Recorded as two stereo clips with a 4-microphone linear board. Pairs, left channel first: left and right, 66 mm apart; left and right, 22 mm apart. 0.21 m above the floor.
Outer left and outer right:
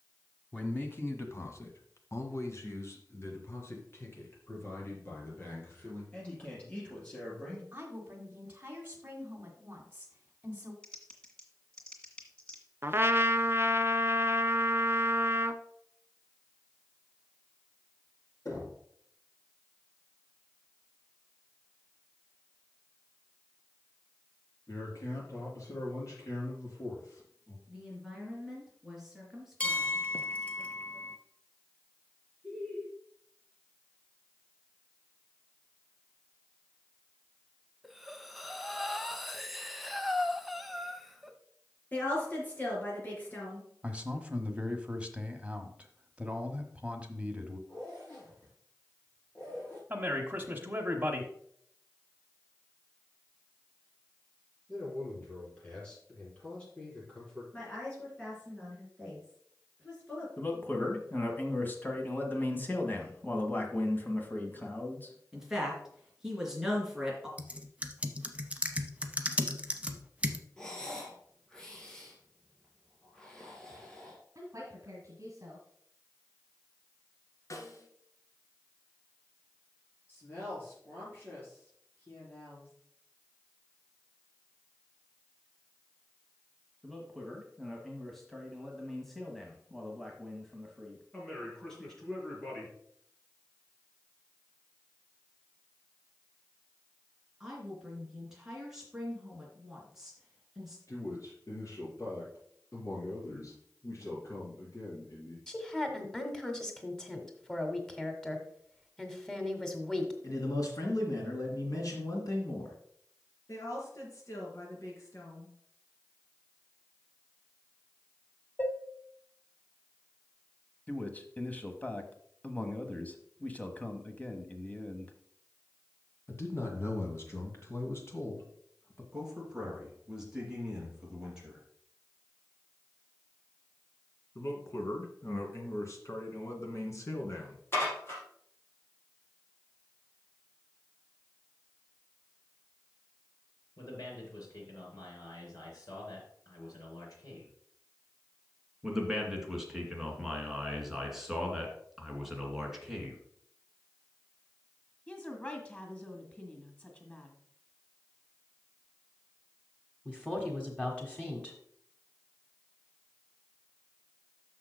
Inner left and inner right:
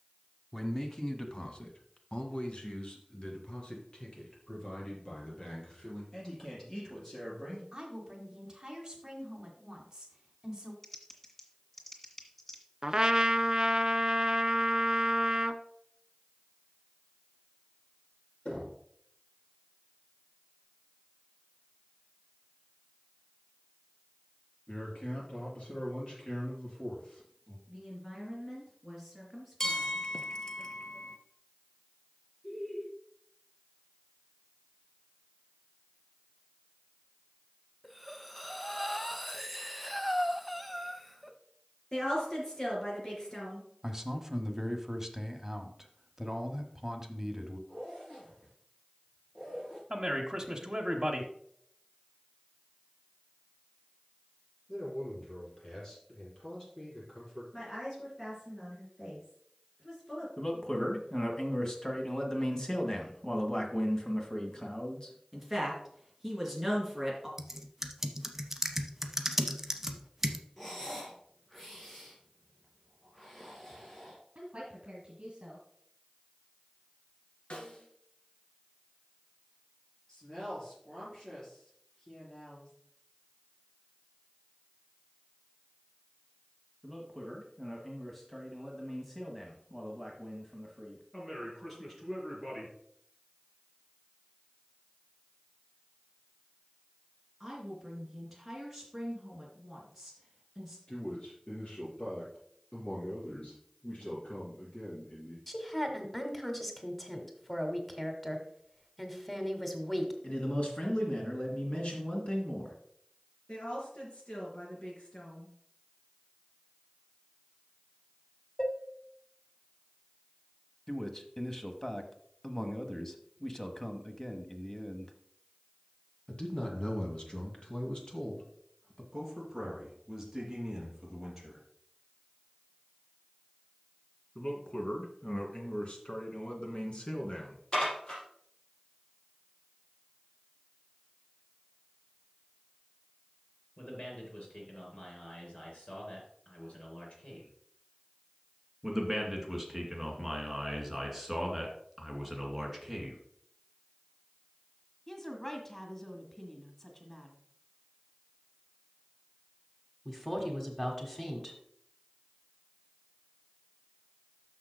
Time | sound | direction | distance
0.5 | a man speaking | 25° left (ahead or behind) | 1.3 m
6.1 | a man speaking | 20° left (ahead or behind) | 5 m
7.7 | a woman speaking | 30° right (ahead or behind) | 2 m
10.8 | typing on a keyboard | 15° left (ahead or behind) | 2 m
12.8 | a trumpet | 35° right (ahead or behind) | 0.5 m
18.4 | knocking | 55° left (ahead or behind) | 4.5 m
24.7 | a man speaking | 50° left (ahead or behind) | 5 m
27.7 | a woman speaking | 5° right (ahead or behind) | 3.5 m
29.6 | a bell | 20° left (ahead or behind) | 1.0 m
32.4 | laughter | 5° left (ahead or behind) | 4.5 m
37.8 | breathing | centre (ahead or behind) | 0.7 m
41.9 | a woman speaking | 25° left (ahead or behind) | 3.5 m
43.8 | a man speaking | 20° right (ahead or behind) | 1.1 m
47.7 | a zipper | 30° left (ahead or behind) | 5 m
49.9 | a man speaking | 25° right (ahead or behind) | 1.0 m
54.7 | a man speaking | 20° left (ahead or behind) | 5.5 m
57.5 | a woman speaking | 15° left (ahead or behind) | 3.5 m
60.4 | a man speaking | 30° left (ahead or behind) | 1.7 m
65.3 | a man speaking | 10° right (ahead or behind) | 3 m
67.4 | typing on a keyboard | 20° right (ahead or behind) | 0.8 m
70.6 | breathing | 10° left (ahead or behind) | 2.5 m
74.3 | a woman speaking | 50° right (ahead or behind) | 2.5 m
77.5 | a snare drum | 50° left (ahead or behind) | 1.8 m
80.1 | a woman speaking | 30° left (ahead or behind) | 5 m
86.8 | a man speaking | 5° left (ahead or behind) | 1.3 m
91.1 | a man speaking | 10° left (ahead or behind) | 4.5 m
97.4 | a woman speaking | 5° right (ahead or behind) | 2.5 m
100.9 | a man speaking | 55° left (ahead or behind) | 4.5 m
105.5 | a woman speaking | 10° left (ahead or behind) | 1.5 m
110.2 | a man speaking | 60° left (ahead or behind) | 2.5 m
113.5 | a woman speaking | 50° left (ahead or behind) | 4 m
118.6 | dishes clattering | 25° left (ahead or behind) | 0.7 m
120.9 | a man speaking | 20° left (ahead or behind) | 1.0 m
126.3 | a man speaking | 40° left (ahead or behind) | 2.0 m
129.1 | a man speaking | 10° right (ahead or behind) | 3 m
134.3 | a man speaking | 50° left (ahead or behind) | 2 m
137.7 | dishes clattering | 35° left (ahead or behind) | 4 m
143.8 | a man speaking | 65° left (ahead or behind) | 4 m
148.8 | a man speaking | 5° right (ahead or behind) | 2.5 m
155.1 | a woman speaking | 20° left (ahead or behind) | 2 m
160.1 | a woman speaking | 20° left (ahead or behind) | 1.3 m